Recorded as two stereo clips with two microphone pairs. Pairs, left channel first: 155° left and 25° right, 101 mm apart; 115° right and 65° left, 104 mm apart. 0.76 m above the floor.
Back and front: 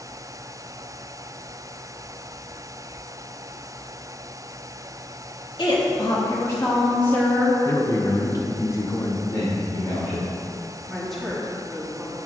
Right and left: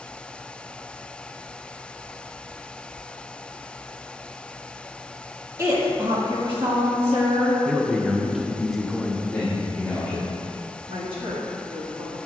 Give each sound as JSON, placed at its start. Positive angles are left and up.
{"t": 5.6, "sound": "a woman speaking", "azimuth_deg": 120, "distance_m": 1.2}
{"t": 7.7, "sound": "a man speaking", "azimuth_deg": 155, "distance_m": 0.6}
{"t": 9.3, "sound": "a man speaking", "azimuth_deg": 175, "distance_m": 1.8}
{"t": 10.9, "sound": "a woman speaking", "azimuth_deg": 65, "distance_m": 1.4}